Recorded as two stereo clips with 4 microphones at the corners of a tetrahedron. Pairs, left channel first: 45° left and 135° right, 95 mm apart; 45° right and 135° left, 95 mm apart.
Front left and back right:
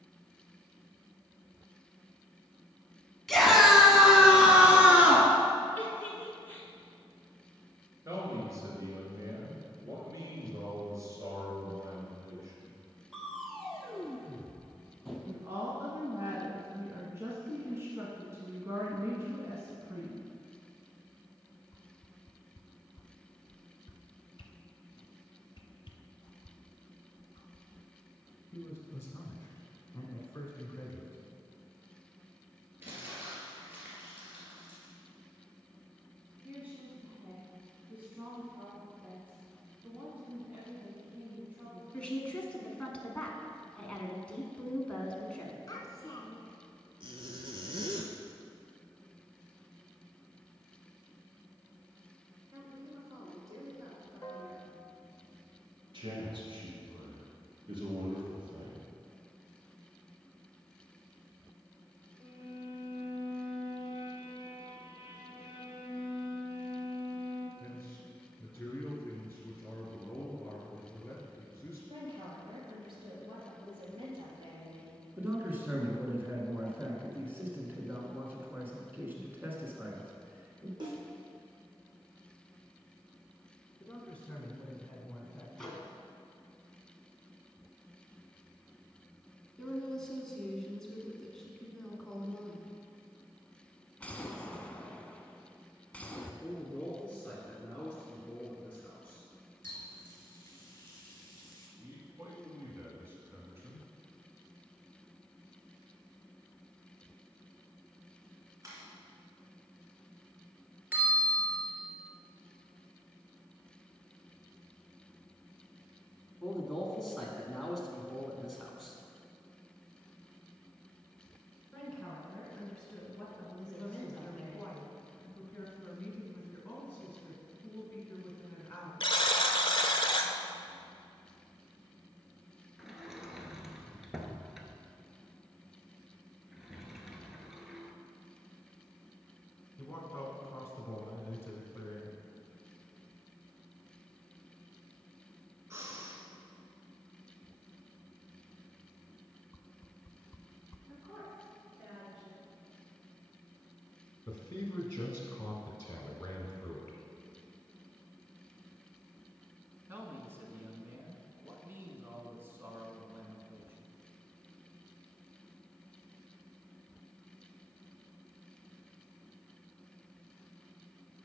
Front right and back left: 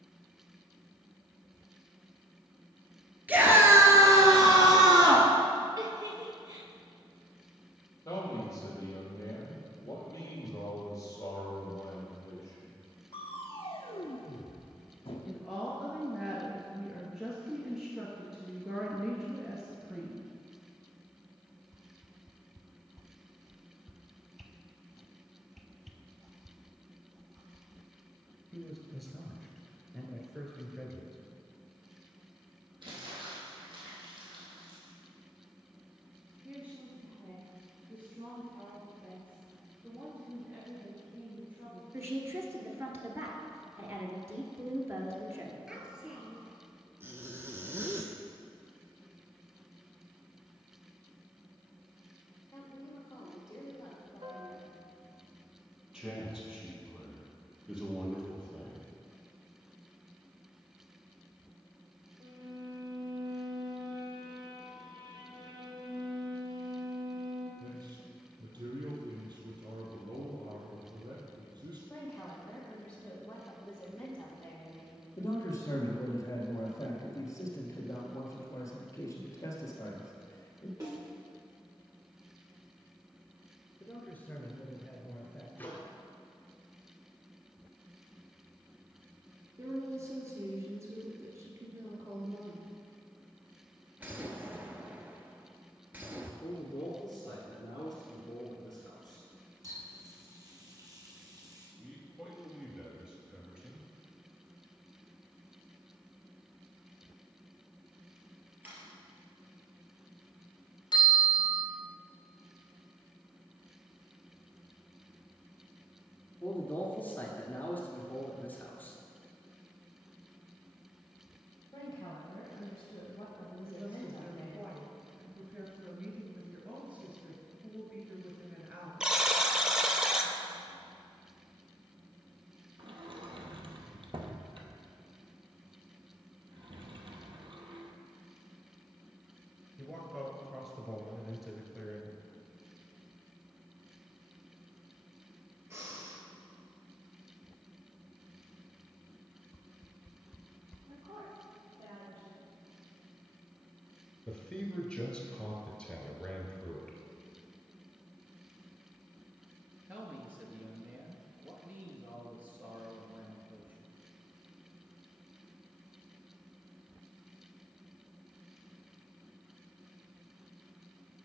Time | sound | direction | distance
3.3 | a scream | 125° left | 1.1 m
5.8 | a giggle | 105° left | 1.0 m
8.1 | a man speaking | 90° right | 2.5 m
13.1 | crushing | 45° right | 0.9 m
15.3 | a woman speaking | 145° right | 1.2 m
21.7 | a whoosh | 45° left | 0.8 m
28.5 | a man speaking | 45° left | 1.1 m
32.8 | crumpling | 160° left | 2.5 m
36.4 | a woman speaking | straight behind | 1.7 m
41.9 | a woman speaking | 110° left | 1.2 m
45.7 | a child speaking | 60° left | 1.3 m
47.0 | a zipper | 160° right | 0.8 m
52.5 | a woman speaking | 90° right | 2.5 m
54.2 | a piano | 115° left | 1.6 m
55.9 | a man speaking | 145° right | 2.5 m
62.2 | a violin | 165° left | 1.4 m
67.6 | a man speaking | 105° left | 2.5 m
71.9 | a woman speaking | 120° right | 2.5 m
75.2 | a man speaking | 75° right | 1.5 m
80.8 | a snare drum | 170° right | 2.5 m
83.8 | a man speaking | 10° right | 1.2 m
85.6 | a microwave | 25° right | 1.4 m
89.6 | a woman speaking | 125° left | 1.2 m
94.0 | an explosion | 100° left | 0.6 m
96.4 | a man speaking | 30° right | 2.5 m
99.6 | a running tap | 100° left | 1.7 m
101.8 | a man speaking | 155° right | 1.7 m
108.6 | a camera shutter | 165° right | 2 m
110.9 | a bell | 70° right | 1.7 m
116.4 | a man speaking | 45° right | 1.0 m
121.7 | a woman speaking | 25° right | 1.5 m
123.7 | a woman speaking | 85° left | 1.8 m
129.0 | a buzzer | 55° left | 0.7 m
132.8 | a sliding door | 140° left | 0.7 m
139.8 | a man speaking | 50° left | 1.3 m
145.7 | breathing | straight behind | 1.1 m
149.5 | a whoosh | 20° left | 0.5 m
150.9 | a woman speaking | 140° left | 3 m
154.3 | a man speaking | 25° left | 1.1 m
159.9 | a man speaking | 175° right | 1.2 m